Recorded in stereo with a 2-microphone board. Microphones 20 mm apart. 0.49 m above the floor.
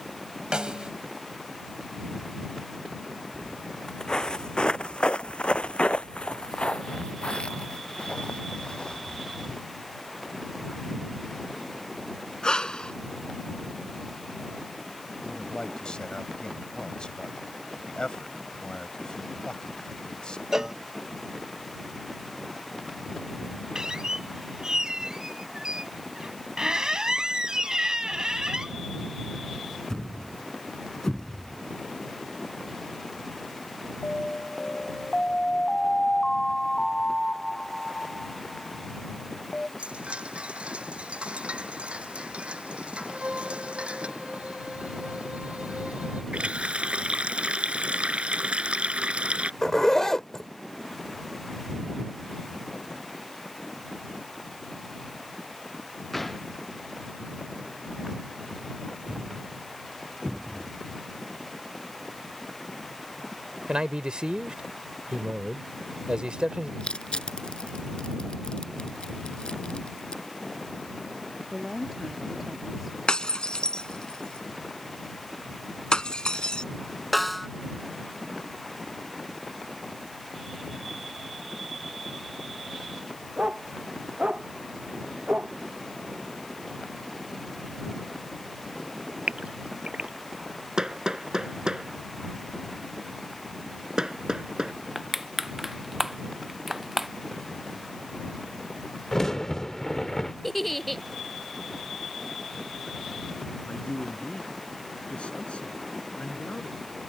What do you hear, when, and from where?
0.5 s a snare drum: 55° right (ahead or behind)
3.3 s footsteps: 25° left (ahead or behind); by 9.5 s 40° left (ahead or behind)
12.4 s breathing: 45° left (ahead or behind)
15.2 s a man speaking: 50° left (ahead or behind)
20.5 s a cowbell: 25° right (ahead or behind)
23.8 s a squeak: 40° right (ahead or behind)
29.9 s a thud: 30° left (ahead or behind)
34.0 s an alarm: 35° left (ahead or behind)
39.8 s a chime: 85° right
43.1 s a violin: 75° right (ahead or behind)
46.3 s a running tap: 85° right
49.6 s a zipper: 20° left (ahead or behind)
56.1 s a gunshot: 10° left (ahead or behind)
59.1 s a thud: 60° right (ahead or behind)
63.7 s a man speaking: 55° right (ahead or behind)
66.8 s crushing: 55° left (ahead or behind)
71.5 s a woman speaking: centre (ahead or behind)
73.1 s breaking glass: 45° left (ahead or behind)
77.1 s a snare drum: 5° left (ahead or behind)
83.4 s a dog barking: 80° right
89.3 s a gasp: 80° right
90.8 s hammering: 35° right (ahead or behind)
95.0 s crushing: 15° right (ahead or behind)
99.1 s a crack: 25° left (ahead or behind)
100.4 s a giggle: 5° left (ahead or behind)
103.7 s a man speaking: 80° left